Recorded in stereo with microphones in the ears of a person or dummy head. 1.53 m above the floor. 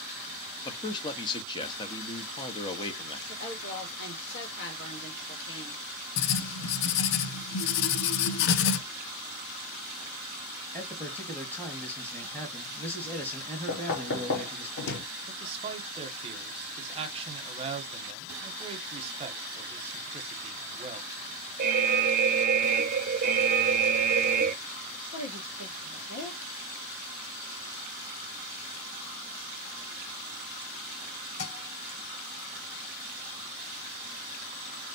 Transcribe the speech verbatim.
But first let me suggest that we move farther away from that. But overall, I'm so proud of our invincible team. At the particular time this incident happened, Missus Edison and her family were away to the school. But despite their fears, his action aroused in them a great respect for his simplicity and wealth. What did you think of it?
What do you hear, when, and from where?
0.7 s a man speaking: 30° left (ahead or behind), 1.0 m
3.3 s a woman speaking: 65° left (ahead or behind), 2.5 m
6.2 s writing: 55° left (ahead or behind), 0.6 m
10.7 s a man speaking: 15° left (ahead or behind), 1.7 m
13.7 s knocking: 55° left (ahead or behind), 0.9 m
15.3 s a man speaking: 30° right (ahead or behind), 0.9 m
21.6 s an alarm: 40° right (ahead or behind), 0.8 m
25.1 s a woman speaking: 85° left, 2.5 m
31.4 s a thud: 60° left (ahead or behind), 3 m